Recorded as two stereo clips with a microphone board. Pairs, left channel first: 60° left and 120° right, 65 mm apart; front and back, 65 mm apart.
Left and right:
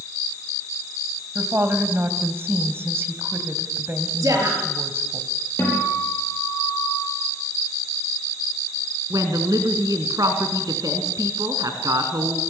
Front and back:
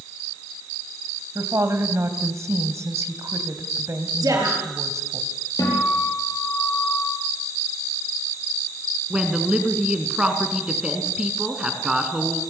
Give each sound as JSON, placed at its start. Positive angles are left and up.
{"t": 1.4, "sound": "a woman speaking", "azimuth_deg": -160, "distance_m": 2.5}
{"t": 4.2, "sound": "a woman speaking", "azimuth_deg": -155, "distance_m": 6.0}
{"t": 5.6, "sound": "a guitar", "azimuth_deg": 10, "distance_m": 8.0}
{"t": 9.1, "sound": "a woman speaking", "azimuth_deg": -105, "distance_m": 3.0}